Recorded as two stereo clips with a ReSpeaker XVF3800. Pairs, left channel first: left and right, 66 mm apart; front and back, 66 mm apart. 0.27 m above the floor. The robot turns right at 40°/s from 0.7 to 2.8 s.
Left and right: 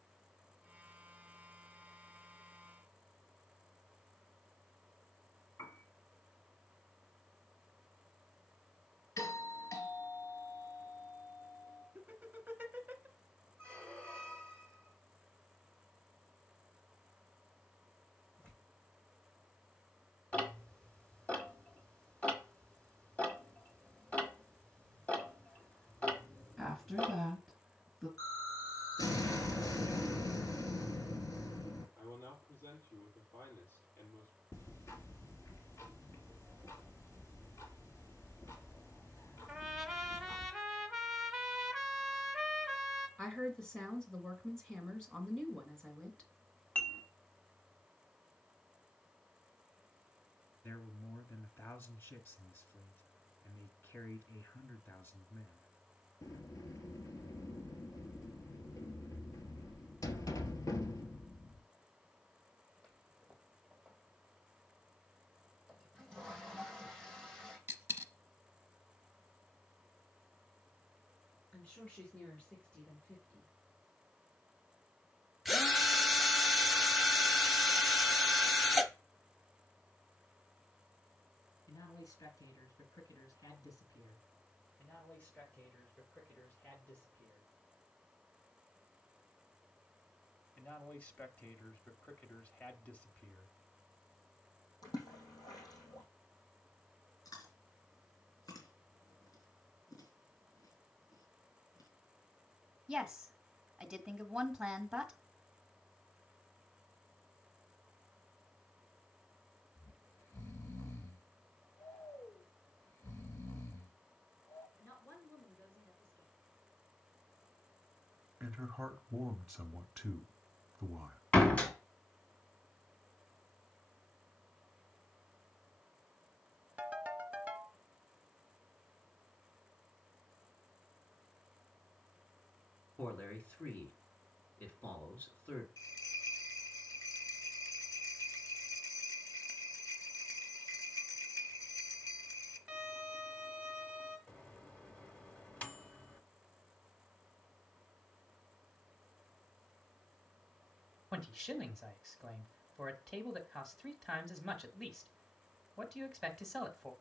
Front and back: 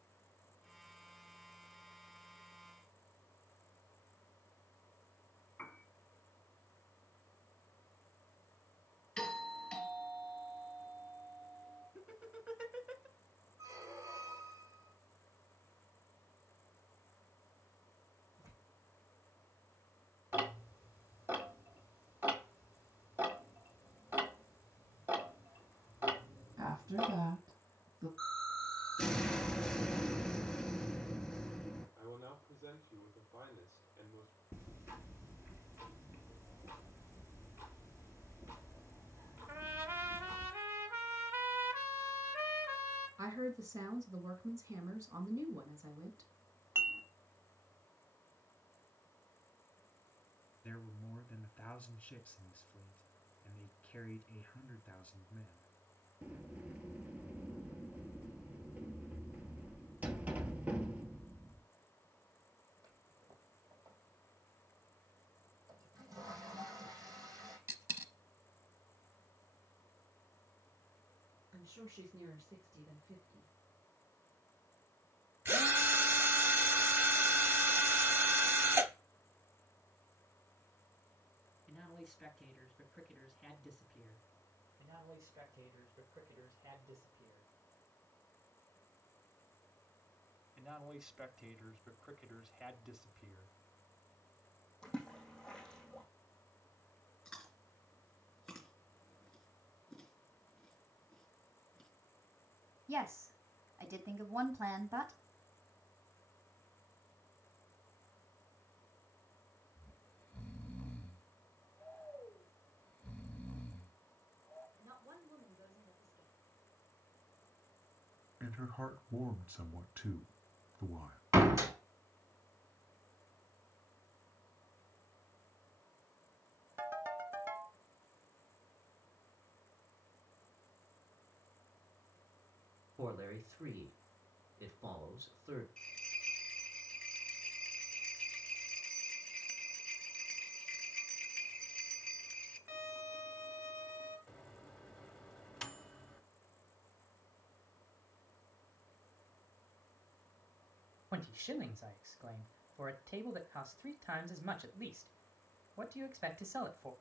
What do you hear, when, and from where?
5.6 s a piano: 70° left, 1.5 m
9.2 s a doorbell: 80° left, 2.5 m
11.9 s laughter: 120° right, 1.0 m
13.6 s a squeak: 160° left, 2 m
18.3 s tearing paper: 160° left, 4 m
20.3 s ticking: 145° left, 1.6 m
26.6 s a woman speaking: 175° left, 3 m
28.2 s an explosion: 85° left, 3.5 m
32.0 s a man speaking: 145° left, 5.5 m
34.5 s ticking: 135° left, 3 m
39.5 s a trumpet: straight behind, 1.1 m
43.2 s a woman speaking: 170° left, 2.5 m
46.8 s dishes clattering: 150° left, 1.2 m
50.6 s a man speaking: 55° left, 1.3 m
56.2 s a sliding door: 115° left, 0.8 m
62.8 s a toilet flushing: 175° left, 2.5 m
67.7 s a dropped coin: 135° right, 0.6 m
71.5 s a woman speaking: 160° left, 2.5 m
75.5 s a drill: 175° right, 0.7 m
81.7 s a man speaking: 95° left, 3 m
84.8 s a man speaking: 155° left, 4.5 m
90.6 s a man speaking: 110° left, 1.0 m
94.8 s a splash: 80° left, 3.5 m
97.2 s chewing: 85° left, 3 m
102.9 s a woman speaking: 170° right, 1.8 m
109.8 s snoring: 60° left, 0.7 m
114.8 s a woman speaking: 150° left, 3.5 m
118.4 s a man speaking: 170° right, 1.4 m
121.3 s a door slam: 155° left, 1.7 m
126.8 s a ringtone: 145° right, 0.9 m
133.0 s a man speaking: 150° left, 2.5 m
135.8 s a bell: 70° left, 0.6 m
142.7 s a violin: 165° right, 1.9 m
144.3 s a microwave: 60° left, 0.7 m
151.1 s a man speaking: straight behind, 1.5 m